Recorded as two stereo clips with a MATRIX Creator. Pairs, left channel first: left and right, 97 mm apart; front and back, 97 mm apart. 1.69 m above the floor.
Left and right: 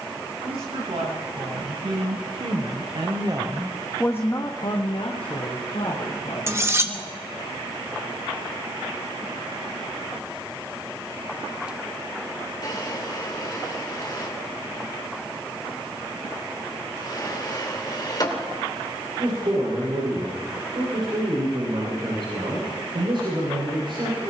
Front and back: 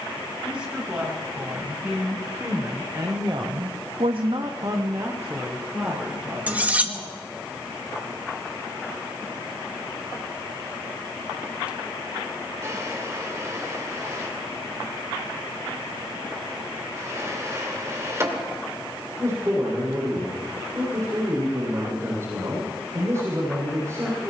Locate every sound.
0.5 s a woman speaking: 100° right, 3 m; by 7.2 s 100° left, 3 m
6.5 s cutlery clinking: 120° right, 1.0 m
12.6 s a drawer: 130° left, 2.5 m
19.1 s a man speaking: 120° right, 7 m